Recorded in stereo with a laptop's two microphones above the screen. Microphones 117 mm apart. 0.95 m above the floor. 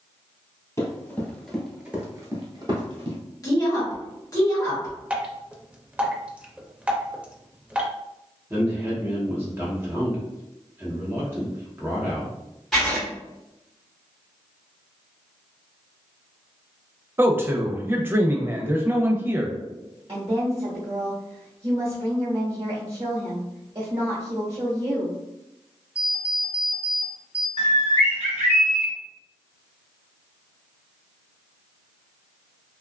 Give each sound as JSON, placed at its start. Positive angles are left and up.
{"t": 0.8, "sound": "running footsteps", "side_deg": 25, "distance_m": 1.1}
{"t": 3.4, "sound": "a woman speaking", "side_deg": 30, "distance_m": 1.1}
{"t": 5.1, "sound": "dripping", "side_deg": -10, "distance_m": 0.5}
{"t": 8.5, "sound": "a man speaking", "side_deg": -20, "distance_m": 0.8}
{"t": 12.7, "sound": "writing", "side_deg": 0, "distance_m": 1.6}
{"t": 17.2, "sound": "a man speaking", "side_deg": -20, "distance_m": 0.6}
{"t": 20.1, "sound": "a woman speaking", "side_deg": -45, "distance_m": 1.1}
{"t": 25.9, "sound": "an alarm clock", "side_deg": -50, "distance_m": 0.5}
{"t": 27.6, "sound": "a bird", "side_deg": -65, "distance_m": 1.0}